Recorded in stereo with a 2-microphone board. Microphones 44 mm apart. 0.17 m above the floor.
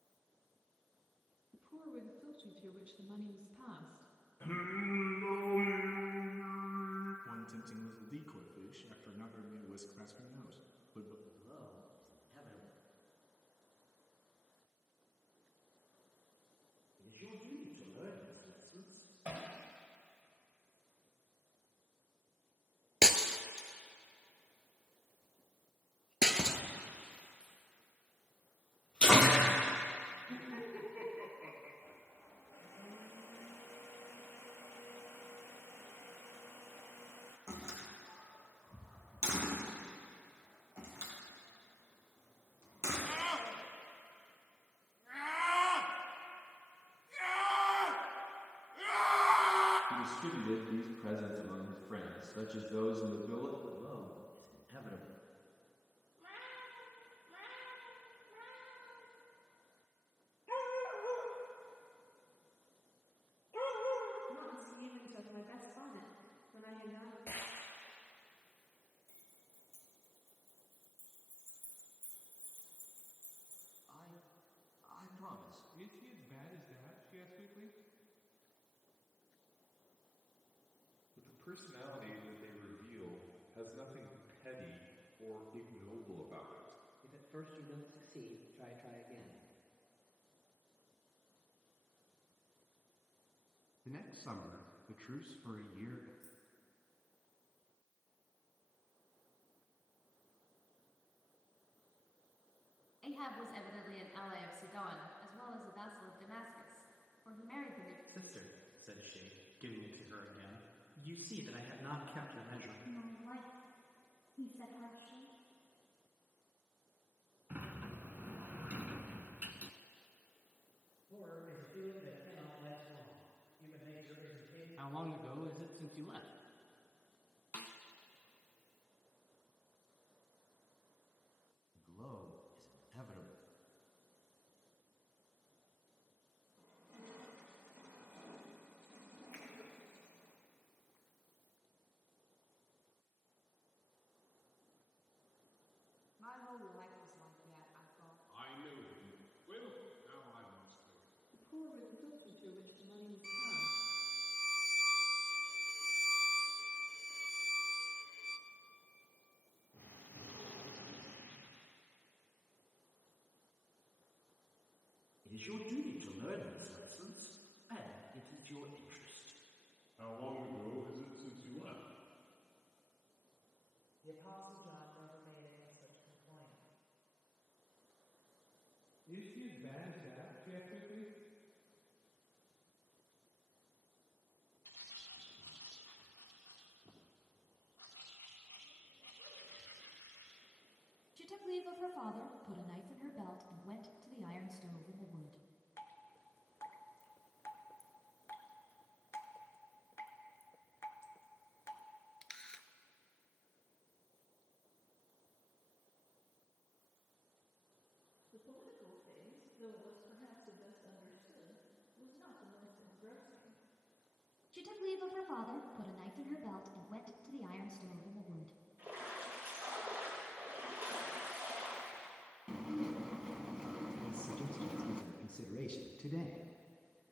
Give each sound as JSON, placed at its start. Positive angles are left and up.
{"t": 1.5, "sound": "a woman speaking", "side_deg": -30, "distance_m": 1.7}
{"t": 4.4, "sound": "singing", "side_deg": 65, "distance_m": 2.5}
{"t": 7.2, "sound": "a man speaking", "side_deg": 15, "distance_m": 1.3}
{"t": 11.2, "sound": "a man speaking", "side_deg": -30, "distance_m": 2.5}
{"t": 17.0, "sound": "a man speaking", "side_deg": -70, "distance_m": 5.0}
{"t": 19.2, "sound": "hammering", "side_deg": -50, "distance_m": 3.5}
{"t": 23.0, "sound": "breaking glass", "side_deg": -15, "distance_m": 0.6}
{"t": 26.4, "sound": "a splash", "side_deg": 30, "distance_m": 3.0}
{"t": 30.3, "sound": "laughter", "side_deg": -40, "distance_m": 3.0}
{"t": 31.8, "sound": "a blender", "side_deg": 70, "distance_m": 0.9}
{"t": 37.5, "sound": "a door slam", "side_deg": -75, "distance_m": 3.0}
{"t": 43.1, "sound": "a scream", "side_deg": -10, "distance_m": 1.2}
{"t": 49.9, "sound": "a man speaking", "side_deg": -20, "distance_m": 1.6}
{"t": 53.6, "sound": "a man speaking", "side_deg": -45, "distance_m": 2.0}
{"t": 56.2, "sound": "a cat meowing", "side_deg": -70, "distance_m": 3.0}
{"t": 60.5, "sound": "a dog barking", "side_deg": 65, "distance_m": 1.6}
{"t": 64.3, "sound": "a woman speaking", "side_deg": 65, "distance_m": 2.5}
{"t": 67.3, "sound": "a gunshot", "side_deg": 55, "distance_m": 1.2}
{"t": 69.1, "sound": "keys jangling", "side_deg": 60, "distance_m": 3.0}
{"t": 73.9, "sound": "a man speaking", "side_deg": -20, "distance_m": 1.6}
{"t": 75.7, "sound": "a man speaking", "side_deg": -25, "distance_m": 1.1}
{"t": 81.2, "sound": "a man speaking", "side_deg": -45, "distance_m": 2.5}
{"t": 87.0, "sound": "a man speaking", "side_deg": -35, "distance_m": 2.5}
{"t": 93.8, "sound": "a man speaking", "side_deg": -30, "distance_m": 1.1}
{"t": 96.2, "sound": "keys jangling", "side_deg": -5, "distance_m": 3.0}
{"t": 103.0, "sound": "a woman speaking", "side_deg": 15, "distance_m": 1.4}
{"t": 108.1, "sound": "a man speaking", "side_deg": -45, "distance_m": 2.0}
{"t": 112.8, "sound": "a woman speaking", "side_deg": 55, "distance_m": 2.5}
{"t": 117.5, "sound": "a sliding door", "side_deg": -45, "distance_m": 0.5}
{"t": 121.1, "sound": "a man speaking", "side_deg": 55, "distance_m": 4.5}
{"t": 124.8, "sound": "a man speaking", "side_deg": -30, "distance_m": 1.3}
{"t": 127.5, "sound": "a snare drum", "side_deg": 40, "distance_m": 0.9}
{"t": 131.8, "sound": "a man speaking", "side_deg": 5, "distance_m": 1.0}
{"t": 136.6, "sound": "crushing", "side_deg": -65, "distance_m": 3.0}
{"t": 139.3, "sound": "a finger snap", "side_deg": 50, "distance_m": 2.0}
{"t": 146.2, "sound": "a woman speaking", "side_deg": 20, "distance_m": 1.6}
{"t": 148.3, "sound": "a man speaking", "side_deg": 40, "distance_m": 2.5}
{"t": 151.3, "sound": "a woman speaking", "side_deg": 60, "distance_m": 3.0}
{"t": 153.2, "sound": "a violin", "side_deg": -5, "distance_m": 0.6}
{"t": 159.7, "sound": "an explosion", "side_deg": 55, "distance_m": 2.0}
{"t": 165.2, "sound": "a man speaking", "side_deg": -45, "distance_m": 2.5}
{"t": 170.0, "sound": "a man speaking", "side_deg": 30, "distance_m": 3.0}
{"t": 174.0, "sound": "a woman speaking", "side_deg": 70, "distance_m": 5.0}
{"t": 179.1, "sound": "a man speaking", "side_deg": 60, "distance_m": 4.5}
{"t": 184.7, "sound": "a bird", "side_deg": 80, "distance_m": 3.5}
{"t": 191.2, "sound": "a woman speaking", "side_deg": -5, "distance_m": 1.4}
{"t": 195.8, "sound": "dripping", "side_deg": 70, "distance_m": 0.6}
{"t": 202.2, "sound": "a camera shutter", "side_deg": 15, "distance_m": 0.5}
{"t": 208.3, "sound": "a woman speaking", "side_deg": 50, "distance_m": 3.0}
{"t": 214.5, "sound": "a woman speaking", "side_deg": 20, "distance_m": 1.4}
{"t": 218.8, "sound": "a splash", "side_deg": -65, "distance_m": 3.5}
{"t": 222.5, "sound": "dishes clattering", "side_deg": -20, "distance_m": 0.8}
{"t": 224.0, "sound": "a man speaking", "side_deg": 30, "distance_m": 1.4}